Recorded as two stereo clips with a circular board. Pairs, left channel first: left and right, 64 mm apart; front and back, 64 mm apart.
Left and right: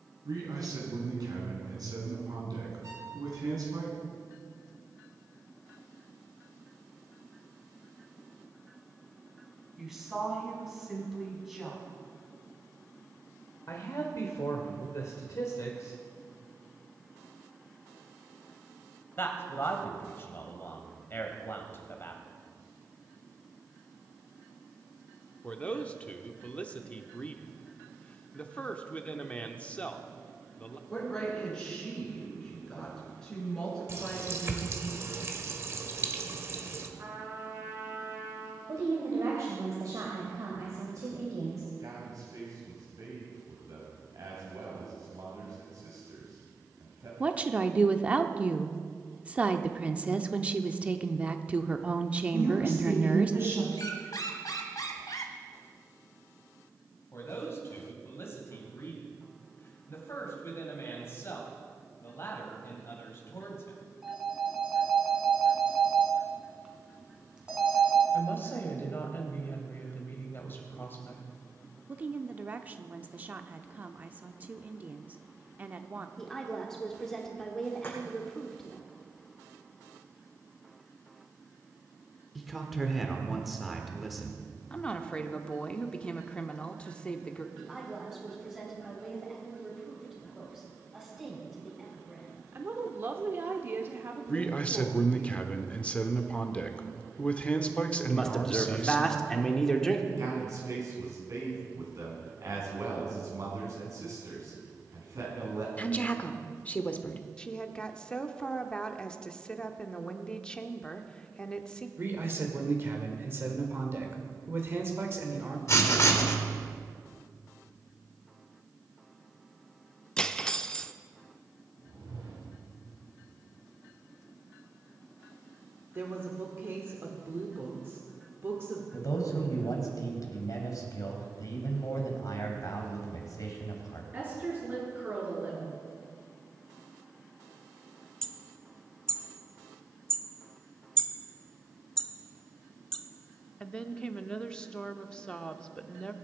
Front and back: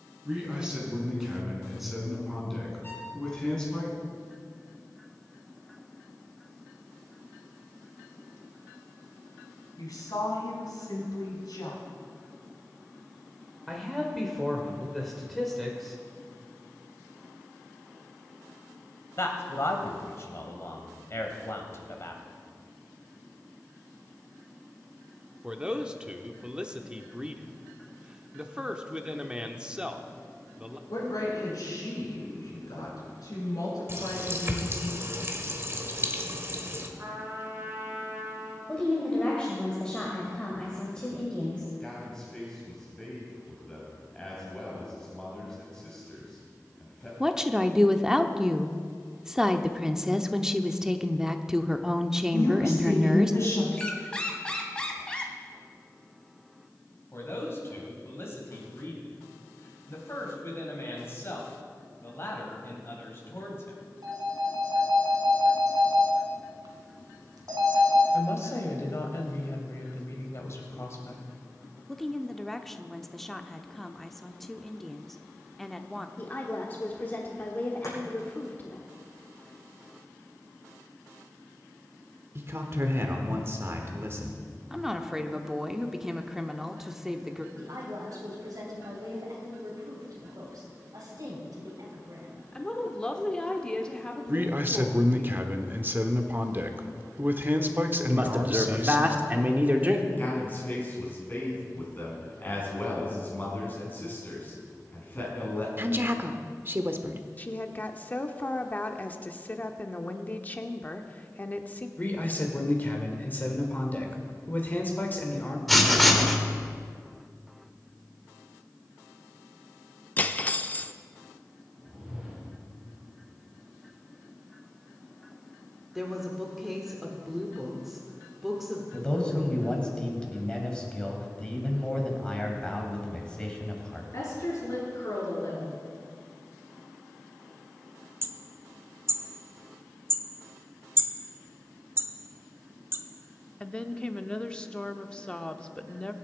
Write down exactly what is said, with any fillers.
Re-iced it in the cabin and set it upon deck, with hands by You saw him simply jump. I have before me the statistics. That's what I've been preaching all along, Eric Blount about. For those two, felicity breeding. The first within a man's self. The what right had she, she thought, to multiply and looking in the direction whence the shot had come, I saw two Indians. Captain's face was bathed with them, as well as his mother's and sister's. And what should I do without you? Sighed the princess when she was taken back to her own chamber and her nurse. For those two, felicity breeding. The first within a man's self, the latter in others towards him. I must say I did not envy Henrietta the meeting that was her prospect. Looking in the direction whence the shot had come, I saw two Indians, and at once the eyeglass was presented by way of adding a reproof to them. He cocked her head on one side to listen. I'm not afraid of a boy who became a criminal to save the girl. The eyeglass was presented by way of adding a reproof to the hooks, a sting to the epigram. And what a lovely idea to have a Re-iced it in the cabin and set it upon deck, with handspikes and must observe the fast and may neither drink. Gavin's face was bathed with them, as well as his mother's and sister's. And Fetnah let Aunt Jackal, she whispered. She had got so far about as to sit up in the windy chamber, and it seemed. Re-iced it in the cabin and set it upon deck, with handspikes and the arm. There was a bookcase of blue books, books of... For those whom you once deemed to be men of skill, they even more than I are bound with vexation of heart. Esther's lip curled a little. And then came another storm of sobs, but never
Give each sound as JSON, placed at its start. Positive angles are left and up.
{"t": 0.2, "sound": "a man speaking", "azimuth_deg": -105, "distance_m": 4.5}
{"t": 2.8, "sound": "a violin", "azimuth_deg": -55, "distance_m": 3.5}
{"t": 9.8, "sound": "a woman speaking", "azimuth_deg": -5, "distance_m": 4.0}
{"t": 13.7, "sound": "a man speaking", "azimuth_deg": 90, "distance_m": 1.5}
{"t": 19.2, "sound": "a man speaking", "azimuth_deg": 40, "distance_m": 2.0}
{"t": 25.4, "sound": "a man speaking", "azimuth_deg": 125, "distance_m": 1.0}
{"t": 30.9, "sound": "a woman speaking", "azimuth_deg": 10, "distance_m": 7.0}
{"t": 33.9, "sound": "a running tap", "azimuth_deg": -135, "distance_m": 1.2}
{"t": 37.0, "sound": "a trumpet", "azimuth_deg": -130, "distance_m": 4.0}
{"t": 38.7, "sound": "a woman speaking", "azimuth_deg": -70, "distance_m": 2.5}
{"t": 41.8, "sound": "a man speaking", "azimuth_deg": -80, "distance_m": 2.5}
{"t": 47.2, "sound": "a woman speaking", "azimuth_deg": -115, "distance_m": 0.7}
{"t": 52.3, "sound": "a woman speaking", "azimuth_deg": -40, "distance_m": 4.5}
{"t": 53.7, "sound": "a squeak", "azimuth_deg": 75, "distance_m": 1.7}
{"t": 57.1, "sound": "a man speaking", "azimuth_deg": 45, "distance_m": 3.5}
{"t": 64.0, "sound": "a phone ringing", "azimuth_deg": -165, "distance_m": 2.5}
{"t": 68.1, "sound": "a woman speaking", "azimuth_deg": 40, "distance_m": 2.5}
{"t": 71.9, "sound": "a woman speaking", "azimuth_deg": -80, "distance_m": 0.7}
{"t": 76.2, "sound": "a woman speaking", "azimuth_deg": 15, "distance_m": 1.2}
{"t": 77.8, "sound": "chopping", "azimuth_deg": 30, "distance_m": 7.0}
{"t": 82.3, "sound": "a man speaking", "azimuth_deg": 180, "distance_m": 1.5}
{"t": 84.7, "sound": "a woman speaking", "azimuth_deg": 110, "distance_m": 0.8}
{"t": 87.5, "sound": "a woman speaking", "azimuth_deg": -165, "distance_m": 3.0}
{"t": 92.5, "sound": "a woman speaking", "azimuth_deg": -65, "distance_m": 1.0}
{"t": 94.3, "sound": "a man speaking", "azimuth_deg": 150, "distance_m": 1.0}
{"t": 98.1, "sound": "a man speaking", "azimuth_deg": 165, "distance_m": 1.3}
{"t": 100.2, "sound": "a man speaking", "azimuth_deg": -55, "distance_m": 5.0}
{"t": 105.8, "sound": "a woman speaking", "azimuth_deg": 145, "distance_m": 1.0}
{"t": 107.4, "sound": "a woman speaking", "azimuth_deg": 30, "distance_m": 0.9}
{"t": 112.0, "sound": "a man speaking", "azimuth_deg": -50, "distance_m": 2.0}
{"t": 115.7, "sound": "writing", "azimuth_deg": 90, "distance_m": 1.5}
{"t": 120.2, "sound": "cutlery clinking", "azimuth_deg": 30, "distance_m": 0.5}
{"t": 121.8, "sound": "a whoosh", "azimuth_deg": -100, "distance_m": 4.0}
{"t": 126.0, "sound": "a woman speaking", "azimuth_deg": -95, "distance_m": 1.5}
{"t": 128.9, "sound": "a man speaking", "azimuth_deg": 75, "distance_m": 3.0}
{"t": 134.1, "sound": "a woman speaking", "azimuth_deg": -30, "distance_m": 5.5}
{"t": 138.2, "sound": "hammering", "azimuth_deg": 165, "distance_m": 0.8}
{"t": 143.6, "sound": "a woman speaking", "azimuth_deg": 45, "distance_m": 0.7}